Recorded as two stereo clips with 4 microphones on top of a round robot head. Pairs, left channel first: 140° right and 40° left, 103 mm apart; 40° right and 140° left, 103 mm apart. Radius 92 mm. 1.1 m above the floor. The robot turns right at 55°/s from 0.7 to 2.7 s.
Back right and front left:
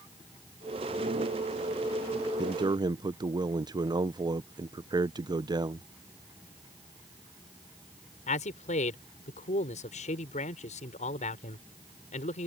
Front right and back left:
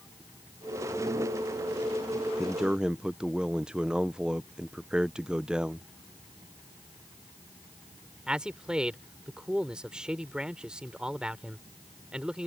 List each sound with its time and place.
2.4 s a man speaking: 45° left; by 5.9 s 60° left
8.3 s a man speaking: 140° right